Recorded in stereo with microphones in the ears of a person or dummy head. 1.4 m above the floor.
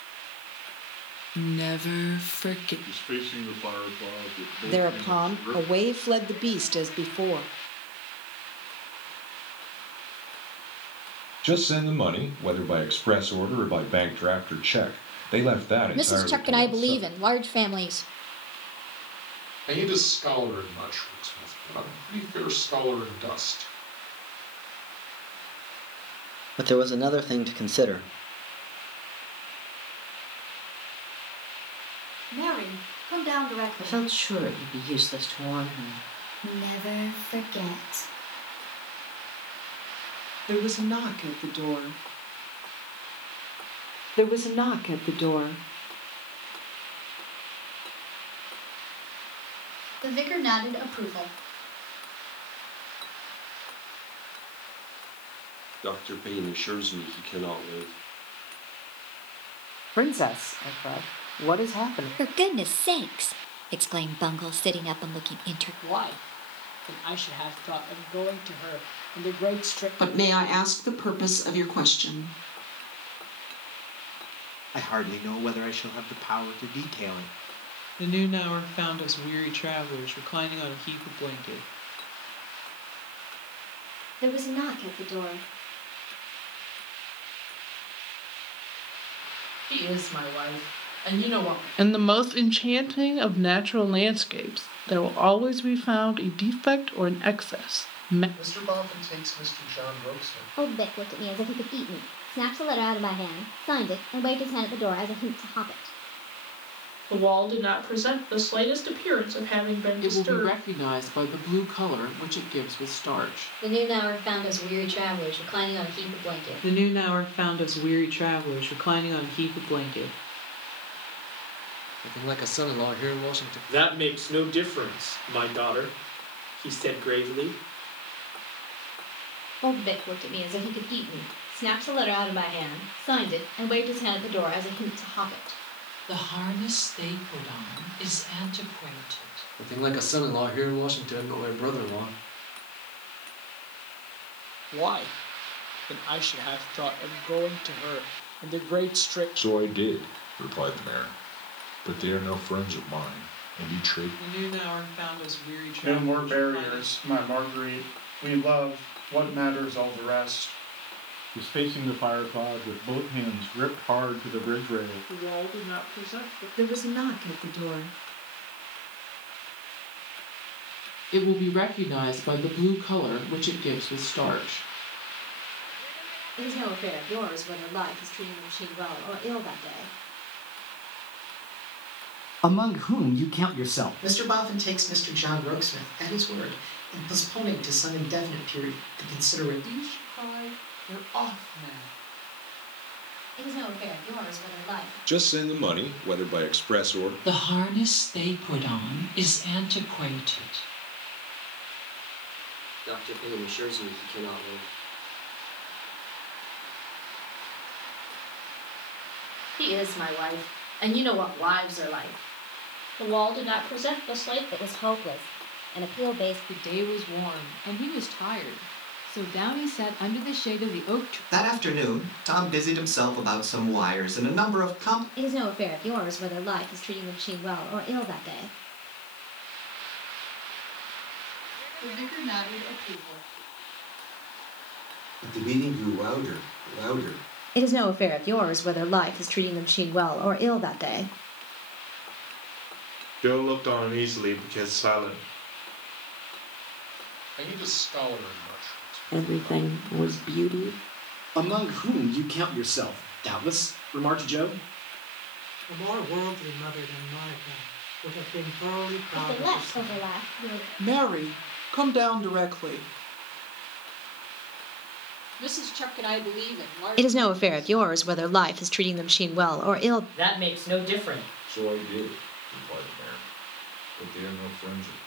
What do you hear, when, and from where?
1.4 s a woman speaking: 60° left (ahead or behind), 0.9 m
2.9 s a man speaking: centre (ahead or behind), 2.5 m
4.7 s a woman speaking: 35° right (ahead or behind), 0.9 m
11.4 s a man speaking: 40° right (ahead or behind), 0.7 m
15.9 s a woman speaking: 25° right (ahead or behind), 0.6 m
19.7 s a man speaking: 55° right (ahead or behind), 3.5 m
26.6 s a man speaking: 25° right (ahead or behind), 0.9 m
32.3 s a woman speaking: 35° right (ahead or behind), 4 m
33.8 s a woman speaking: 10° right (ahead or behind), 2.5 m
36.4 s a woman speaking: 50° left (ahead or behind), 1.6 m
40.5 s a woman speaking: 40° right (ahead or behind), 2 m
44.2 s a woman speaking: 30° left (ahead or behind), 0.7 m
50.0 s a woman speaking: 60° right (ahead or behind), 2 m
55.8 s a man speaking: 10° left (ahead or behind), 1.7 m
60.0 s a man speaking: 20° left (ahead or behind), 0.5 m
62.2 s a woman speaking: 30° right (ahead or behind), 0.6 m
65.8 s a man speaking: 50° left (ahead or behind), 1.6 m
70.0 s a woman speaking: 65° left (ahead or behind), 1.6 m
74.7 s a man speaking: 70° left (ahead or behind), 1.2 m
78.0 s a woman speaking: 45° left (ahead or behind), 1.1 m
84.2 s a woman speaking: 15° right (ahead or behind), 4 m
89.7 s a woman speaking: 20° right (ahead or behind), 4.5 m
91.8 s a woman speaking: 5° right (ahead or behind), 0.7 m
98.4 s a man speaking: 15° right (ahead or behind), 4.5 m
100.6 s a woman speaking: 25° left (ahead or behind), 0.7 m
107.1 s a woman speaking: 60° right (ahead or behind), 2 m
110.0 s a woman speaking: 75° left (ahead or behind), 1.2 m
113.6 s a woman speaking: 5° right (ahead or behind), 4 m
116.6 s a woman speaking: 45° left (ahead or behind), 1.0 m
122.0 s a man speaking: 55° left (ahead or behind), 1.1 m
123.7 s a woman speaking: 35° right (ahead or behind), 4 m
129.6 s a woman speaking: 45° left (ahead or behind), 2.5 m
136.1 s a woman speaking: 10° right (ahead or behind), 4 m
139.6 s a man speaking: 55° left (ahead or behind), 2.5 m
144.7 s a man speaking: 25° right (ahead or behind), 1.2 m
149.4 s a man speaking: 30° left (ahead or behind), 1.5 m
154.2 s a woman speaking: 50° left (ahead or behind), 3.5 m
155.8 s a man speaking: 20° right (ahead or behind), 4.5 m
161.3 s a man speaking: 30° right (ahead or behind), 0.7 m
165.1 s a woman speaking: 50° left (ahead or behind), 1.7 m
166.6 s a woman speaking: 75° right (ahead or behind), 2 m
171.1 s a woman speaking: 65° left (ahead or behind), 1.2 m
176.4 s a woman speaking: 15° right (ahead or behind), 3.5 m
182.4 s a man speaking: 15° left (ahead or behind), 1.0 m
184.0 s a man speaking: 15° right (ahead or behind), 4.5 m
189.6 s a woman speaking: 20° right (ahead or behind), 3.5 m
193.4 s a woman speaking: centre (ahead or behind), 4 m
195.1 s a man speaking: 45° right (ahead or behind), 1.1 m
197.2 s a woman speaking: 35° left (ahead or behind), 3 m
202.9 s a man speaking: 35° right (ahead or behind), 4 m
209.6 s a woman speaking: 10° right (ahead or behind), 4 m
213.0 s a woman speaking: 35° left (ahead or behind), 2.5 m
214.5 s a woman speaking: 30° left (ahead or behind), 1.0 m
216.5 s a woman speaking: 60° left (ahead or behind), 1.5 m
221.3 s a man speaking: 65° right (ahead or behind), 3 m
225.2 s a woman speaking: centre (ahead or behind), 1.5 m
231.8 s a woman speaking: 60° right (ahead or behind), 3.5 m
235.2 s a man speaking: 20° right (ahead or behind), 4.5 m
237.6 s a woman speaking: 15° left (ahead or behind), 1.0 m
243.2 s a man speaking: 55° right (ahead or behind), 1.2 m
247.4 s a man speaking: 50° right (ahead or behind), 3.5 m
249.1 s a woman speaking: 20° left (ahead or behind), 0.6 m
251.3 s a man speaking: 20° right (ahead or behind), 4.5 m
255.7 s a man speaking: 65° right (ahead or behind), 3.5 m
259.1 s a woman speaking: 40° left (ahead or behind), 1.8 m
260.8 s a woman speaking: 30° right (ahead or behind), 1.4 m
265.4 s a woman speaking: 25° right (ahead or behind), 4 m
267.0 s a woman speaking: centre (ahead or behind), 0.5 m
270.1 s a woman speaking: 10° right (ahead or behind), 3.5 m
271.5 s a man speaking: 15° right (ahead or behind), 4 m